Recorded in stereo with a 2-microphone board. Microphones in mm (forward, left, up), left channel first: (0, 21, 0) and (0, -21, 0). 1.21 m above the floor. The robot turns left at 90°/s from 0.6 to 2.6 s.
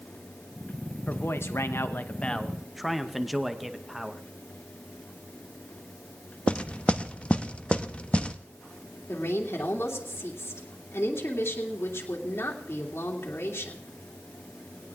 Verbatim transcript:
Her voice rang out like a bell. Triumph and joy gave it power. The rain had almost ceased, an intermission which would not be of long duration.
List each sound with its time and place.
1.1 s a man speaking: 135° left, 0.9 m; by 4.2 s straight ahead, 0.9 m
6.5 s knocking: 25° left (ahead or behind), 0.8 m
9.1 s a woman speaking: 75° left (ahead or behind), 2.5 m